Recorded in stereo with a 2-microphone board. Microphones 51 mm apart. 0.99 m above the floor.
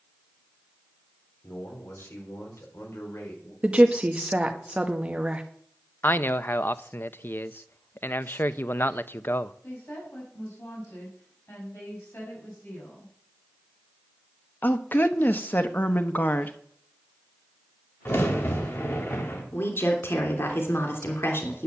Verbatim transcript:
The gypsy sat suddenly erect. I know how obstinate he is, and I'm sure he will not let you go. They said what was wanted, and they said it was zeal. Oh, goodness, said Ermengarde. We joked Terry about his modest impression.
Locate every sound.
1.4 s a man speaking: 60° left (ahead or behind), 4 m; by 3.5 s 70° left (ahead or behind), 5 m
3.6 s a woman speaking: 25° right (ahead or behind), 1.4 m
6.0 s a man speaking: 45° left (ahead or behind), 0.6 m
9.6 s a woman speaking: 55° left (ahead or behind), 6 m
14.6 s a woman speaking: 40° left (ahead or behind), 1.0 m
18.1 s a crack: 55° left (ahead or behind), 2.5 m
19.5 s a woman speaking: 55° left (ahead or behind), 2.5 m